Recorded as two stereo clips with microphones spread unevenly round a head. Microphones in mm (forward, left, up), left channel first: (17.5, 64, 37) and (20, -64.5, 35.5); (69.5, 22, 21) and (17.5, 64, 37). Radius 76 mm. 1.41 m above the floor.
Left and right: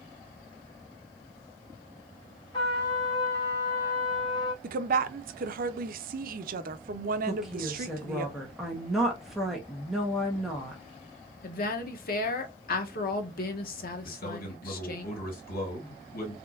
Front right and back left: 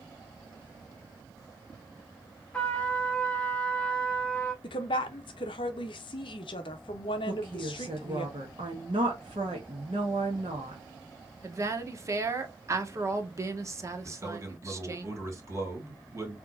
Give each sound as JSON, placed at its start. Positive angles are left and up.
{"t": 2.5, "sound": "a trumpet", "azimuth_deg": 40, "distance_m": 1.4}
{"t": 4.6, "sound": "a woman speaking", "azimuth_deg": -65, "distance_m": 0.6}
{"t": 7.3, "sound": "a woman speaking", "azimuth_deg": -175, "distance_m": 1.3}
{"t": 11.4, "sound": "a woman speaking", "azimuth_deg": 90, "distance_m": 1.2}
{"t": 14.1, "sound": "a man speaking", "azimuth_deg": 90, "distance_m": 2.5}